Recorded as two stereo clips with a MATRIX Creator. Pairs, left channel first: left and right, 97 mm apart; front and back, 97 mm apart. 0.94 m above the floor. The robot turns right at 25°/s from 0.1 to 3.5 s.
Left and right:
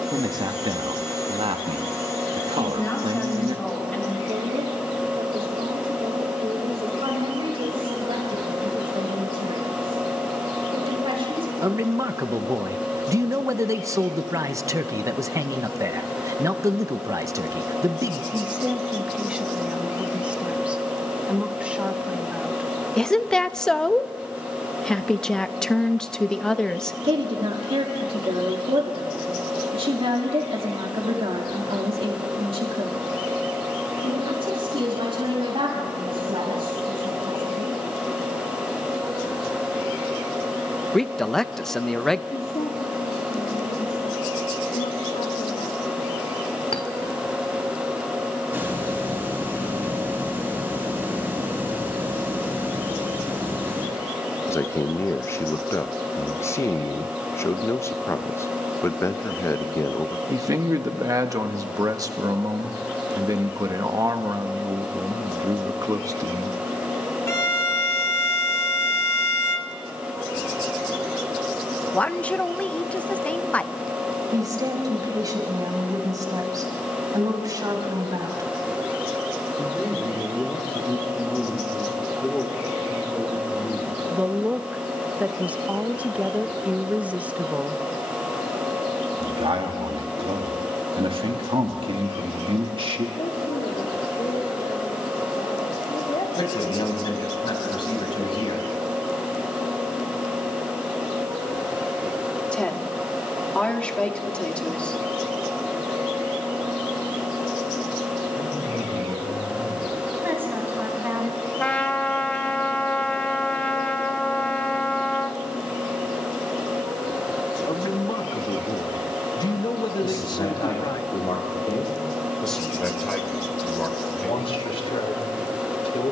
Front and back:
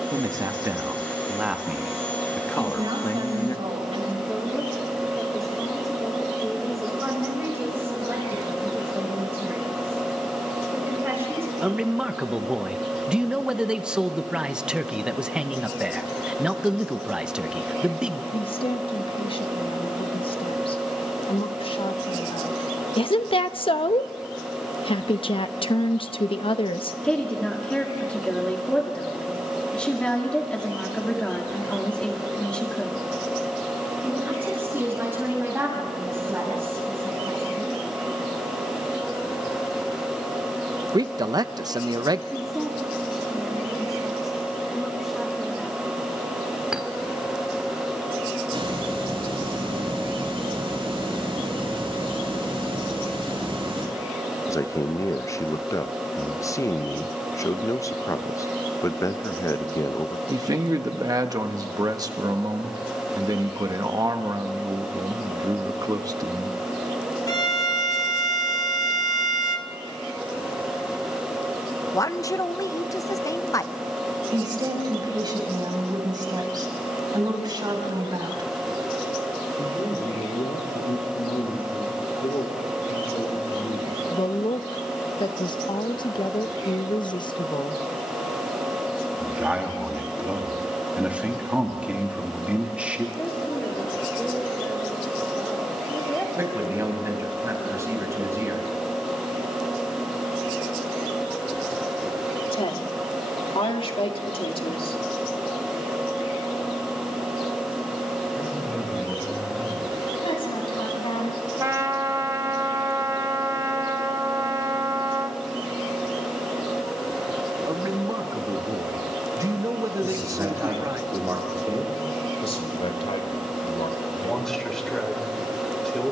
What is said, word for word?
When they sat down, laughing, the color flaming in their A remarkable boy. Do you know whether they've sold the prize turkey that was hanging up there? Not the little prize turkey, the big... He stared impatiently on the wooden steps and looked sharply about. Isn't that so? Happy Jack turned to the others. Katie did not care particularly for the turkey. She valued it as a mark of regard and always ate it when she could. You will have to excuse my turning my back on Missus Lettuce, Greek delectus and the erect... As I came near, she looked up, and seeing me, showed no surprise, but bent her head again over... He fingered the badge on his breast for a moment, and then he put an arm around the old woman and drew her close to him. One should only eat just the same bite. He stared impatiently on the wooden steps and looked sharply about. The look that was altogether irresistible. A diabolic glow and a faint hum came from the huge ship. Quickly, the young man just pressed the receiver to his ear. ten. Irish baked potatoes. Let's not talk about it. A remarkable boy. Do you know whether they sold the right? Remarkable boy. This is Red Tigers. Remarkable monstrous dragon.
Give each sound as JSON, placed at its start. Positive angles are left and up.
{"t": 0.1, "sound": "a man speaking", "azimuth_deg": -135, "distance_m": 1.1}
{"t": 2.5, "sound": "a woman speaking", "azimuth_deg": 135, "distance_m": 6.0}
{"t": 4.2, "sound": "a woman speaking", "azimuth_deg": -85, "distance_m": 3.0}
{"t": 7.0, "sound": "a woman speaking", "azimuth_deg": -115, "distance_m": 4.5}
{"t": 11.6, "sound": "a man speaking", "azimuth_deg": -105, "distance_m": 0.9}
{"t": 18.3, "sound": "a woman speaking", "azimuth_deg": -10, "distance_m": 1.4}
{"t": 23.0, "sound": "a woman speaking", "azimuth_deg": 10, "distance_m": 0.8}
{"t": 27.0, "sound": "a woman speaking", "azimuth_deg": -75, "distance_m": 2.0}
{"t": 34.0, "sound": "a woman speaking", "azimuth_deg": -105, "distance_m": 6.0}
{"t": 40.9, "sound": "a man speaking", "azimuth_deg": 175, "distance_m": 0.6}
{"t": 42.3, "sound": "a woman speaking", "azimuth_deg": 95, "distance_m": 2.0}
{"t": 46.7, "sound": "a clink", "azimuth_deg": 100, "distance_m": 1.6}
{"t": 48.5, "sound": "a hiss", "azimuth_deg": -160, "distance_m": 8.0}
{"t": 54.5, "sound": "a man speaking", "azimuth_deg": 40, "distance_m": 0.6}
{"t": 60.3, "sound": "a man speaking", "azimuth_deg": -135, "distance_m": 1.3}
{"t": 67.3, "sound": "a violin", "azimuth_deg": 35, "distance_m": 1.4}
{"t": 71.9, "sound": "a woman speaking", "azimuth_deg": 25, "distance_m": 0.6}
{"t": 74.3, "sound": "a woman speaking", "azimuth_deg": -135, "distance_m": 5.0}
{"t": 79.6, "sound": "a man speaking", "azimuth_deg": 20, "distance_m": 3.0}
{"t": 84.1, "sound": "a woman speaking", "azimuth_deg": -15, "distance_m": 0.7}
{"t": 89.2, "sound": "a man speaking", "azimuth_deg": -105, "distance_m": 1.8}
{"t": 93.2, "sound": "a woman speaking", "azimuth_deg": 75, "distance_m": 3.0}
{"t": 96.4, "sound": "a man speaking", "azimuth_deg": 120, "distance_m": 5.5}
{"t": 102.5, "sound": "a woman speaking", "azimuth_deg": 15, "distance_m": 2.5}
{"t": 108.4, "sound": "a man speaking", "azimuth_deg": -85, "distance_m": 4.0}
{"t": 110.2, "sound": "a woman speaking", "azimuth_deg": -20, "distance_m": 7.0}
{"t": 111.6, "sound": "a trumpet", "azimuth_deg": 155, "distance_m": 1.0}
{"t": 117.7, "sound": "a man speaking", "azimuth_deg": 125, "distance_m": 1.3}
{"t": 120.0, "sound": "a man speaking", "azimuth_deg": 120, "distance_m": 3.5}
{"t": 122.4, "sound": "a man speaking", "azimuth_deg": 10, "distance_m": 4.0}
{"t": 124.2, "sound": "a man speaking", "azimuth_deg": 85, "distance_m": 3.5}